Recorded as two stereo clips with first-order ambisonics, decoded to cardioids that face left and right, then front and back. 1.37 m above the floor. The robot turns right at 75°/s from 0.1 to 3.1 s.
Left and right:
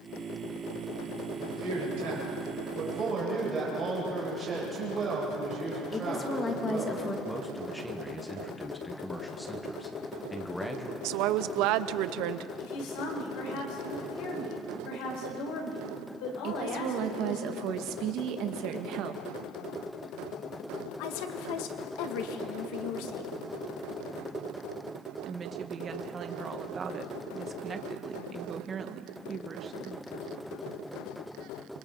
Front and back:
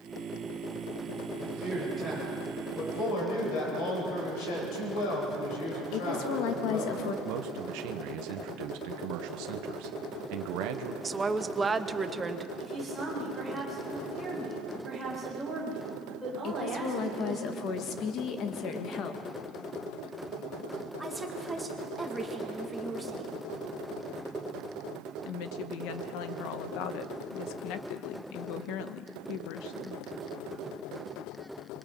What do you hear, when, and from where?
1.4 s a man speaking: 140° right, 8 m; by 6.9 s 10° right, 8 m
5.9 s a woman speaking: 20° left, 1.9 m
7.2 s a man speaking: 175° left, 0.9 m
11.0 s a woman speaking: 105° right, 0.8 m
12.6 s a woman speaking: 90° left, 5 m
16.4 s a woman speaking: 50° right, 1.5 m
21.0 s a woman speaking: 95° left, 1.7 m
25.2 s a woman speaking: 25° right, 1.0 m